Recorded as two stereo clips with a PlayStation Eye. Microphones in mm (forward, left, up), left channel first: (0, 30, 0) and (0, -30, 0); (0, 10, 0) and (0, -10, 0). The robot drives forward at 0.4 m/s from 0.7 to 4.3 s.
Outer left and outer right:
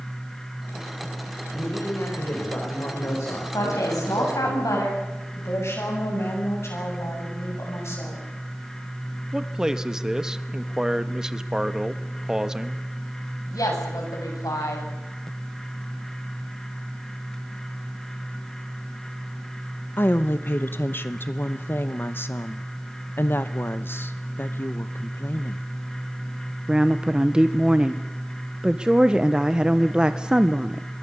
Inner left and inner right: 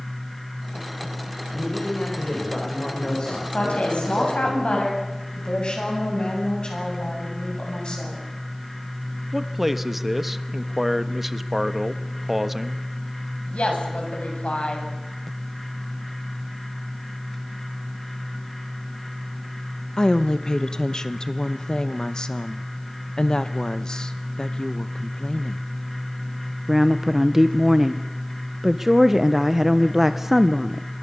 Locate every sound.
1.5 s a man speaking: 45° left (ahead or behind), 5.5 m; by 4.5 s 55° left (ahead or behind), 5 m
3.5 s a woman speaking: 75° left (ahead or behind), 9 m; by 5.0 s 80° left, 9 m
5.4 s a woman speaking: 50° left (ahead or behind), 8.5 m
9.3 s a man speaking: 10° right (ahead or behind), 1.1 m
13.5 s a woman speaking: 80° left, 6.5 m
20.0 s a woman speaking: 40° left (ahead or behind), 0.7 m
26.7 s a woman speaking: 15° right (ahead or behind), 0.8 m